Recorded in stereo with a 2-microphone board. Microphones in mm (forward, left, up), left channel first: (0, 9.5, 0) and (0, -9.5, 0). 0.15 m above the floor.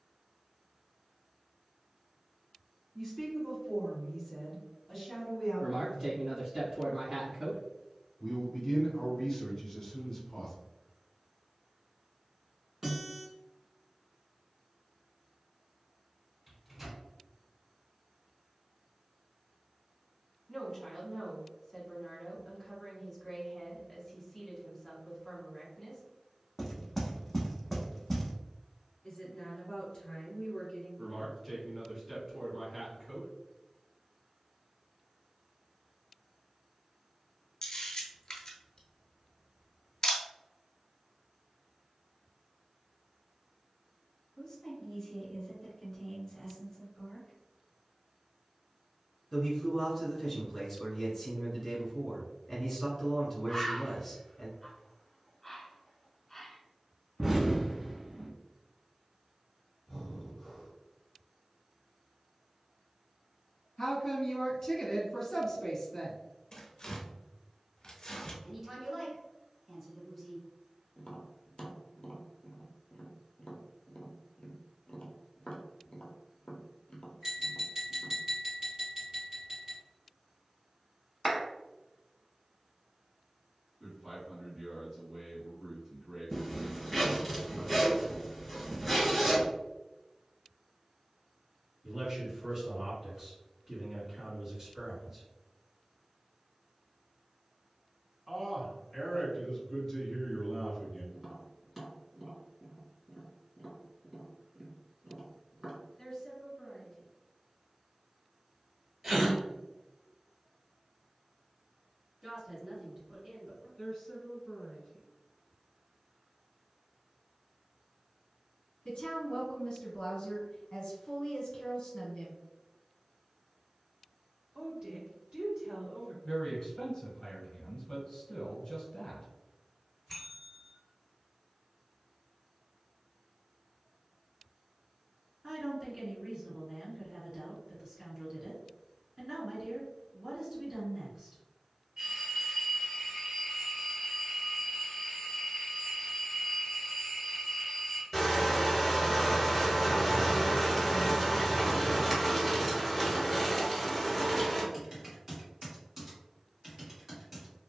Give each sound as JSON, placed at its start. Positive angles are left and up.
{"t": 3.0, "sound": "a woman speaking", "side_deg": -10, "distance_m": 1.7}
{"t": 5.6, "sound": "a man speaking", "side_deg": -45, "distance_m": 1.9}
{"t": 8.2, "sound": "a man speaking", "side_deg": 25, "distance_m": 1.1}
{"t": 12.8, "sound": "a guitar", "side_deg": -20, "distance_m": 1.4}
{"t": 16.5, "sound": "a microwave", "side_deg": -15, "distance_m": 1.3}
{"t": 20.5, "sound": "a woman speaking", "side_deg": 5, "distance_m": 1.1}
{"t": 26.6, "sound": "knocking", "side_deg": 5, "distance_m": 0.7}
{"t": 29.0, "sound": "a woman speaking", "side_deg": 20, "distance_m": 1.2}
{"t": 31.0, "sound": "a man speaking", "side_deg": -20, "distance_m": 1.2}
{"t": 37.6, "sound": "a camera shutter", "side_deg": 40, "distance_m": 0.6}
{"t": 44.4, "sound": "a woman speaking", "side_deg": 10, "distance_m": 1.3}
{"t": 49.3, "sound": "a man speaking", "side_deg": 5, "distance_m": 1.3}
{"t": 53.5, "sound": "a bird", "side_deg": 10, "distance_m": 0.7}
{"t": 57.2, "sound": "an explosion", "side_deg": -20, "distance_m": 0.9}
{"t": 59.9, "sound": "breathing", "side_deg": 0, "distance_m": 1.4}
{"t": 63.8, "sound": "a woman speaking", "side_deg": 20, "distance_m": 1.3}
{"t": 66.5, "sound": "tearing paper", "side_deg": 30, "distance_m": 0.7}
{"t": 68.4, "sound": "a woman speaking", "side_deg": -15, "distance_m": 1.3}
{"t": 71.0, "sound": "tapping", "side_deg": 65, "distance_m": 0.7}
{"t": 77.2, "sound": "tapping", "side_deg": -35, "distance_m": 1.7}
{"t": 81.2, "sound": "a clap", "side_deg": -10, "distance_m": 0.8}
{"t": 83.8, "sound": "a man speaking", "side_deg": -35, "distance_m": 1.4}
{"t": 86.3, "sound": "a zipper", "side_deg": 0, "distance_m": 1.4}
{"t": 91.8, "sound": "a man speaking", "side_deg": -25, "distance_m": 1.6}
{"t": 98.3, "sound": "a man speaking", "side_deg": 5, "distance_m": 1.1}
{"t": 101.1, "sound": "tapping", "side_deg": -15, "distance_m": 1.7}
{"t": 106.0, "sound": "a woman speaking", "side_deg": 20, "distance_m": 1.7}
{"t": 109.0, "sound": "a gasp", "side_deg": -35, "distance_m": 1.8}
{"t": 112.2, "sound": "a woman speaking", "side_deg": -45, "distance_m": 1.6}
{"t": 113.8, "sound": "a woman speaking", "side_deg": 30, "distance_m": 1.6}
{"t": 118.8, "sound": "a woman speaking", "side_deg": 45, "distance_m": 1.4}
{"t": 124.5, "sound": "a woman speaking", "side_deg": -50, "distance_m": 2.0}
{"t": 126.2, "sound": "a man speaking", "side_deg": 40, "distance_m": 1.4}
{"t": 130.1, "sound": "a bell", "side_deg": 10, "distance_m": 0.7}
{"t": 135.4, "sound": "a woman speaking", "side_deg": -40, "distance_m": 1.4}
{"t": 142.0, "sound": "a phone ringing", "side_deg": -45, "distance_m": 1.8}
{"t": 148.1, "sound": "crushing", "side_deg": 0, "distance_m": 1.1}
{"t": 154.7, "sound": "typing on a keyboard", "side_deg": -25, "distance_m": 1.4}